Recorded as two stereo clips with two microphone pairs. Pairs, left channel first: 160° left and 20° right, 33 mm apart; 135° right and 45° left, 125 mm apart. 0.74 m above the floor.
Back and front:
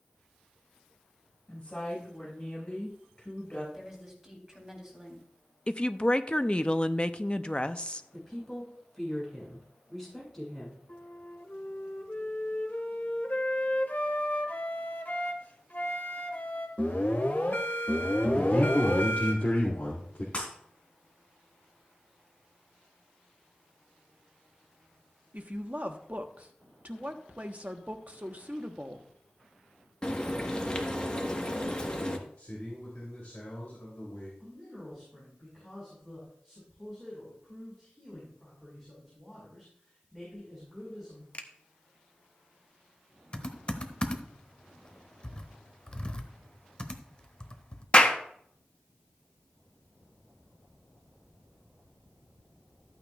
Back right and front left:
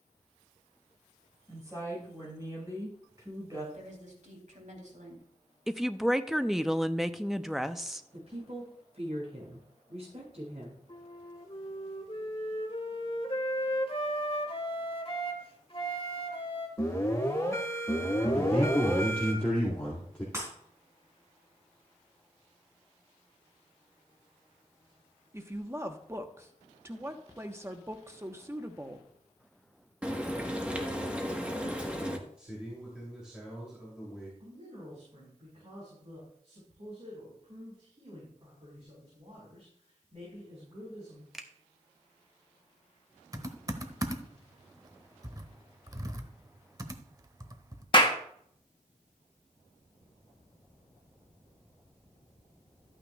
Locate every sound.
1.5 s a woman speaking: 110° left, 6 m
3.7 s a woman speaking: 60° left, 3.5 m
5.7 s a woman speaking: 135° left, 0.6 m
8.1 s a woman speaking: 80° left, 6.5 m
10.9 s a flute: 175° right, 1.3 m
16.8 s an alarm: 160° left, 2.0 m
18.3 s a man speaking: 145° left, 2.5 m
20.3 s breaking glass: 115° left, 4 m
25.3 s a woman speaking: 20° right, 1.1 m
30.0 s frying: 120° left, 1.3 m
32.4 s a man speaking: 130° left, 3.5 m
34.4 s a man speaking: 85° left, 5.5 m
41.3 s a finger snap: 130° left, 1.0 m
43.3 s typing on a keyboard: 105° left, 1.0 m
47.9 s a clap: 165° right, 1.1 m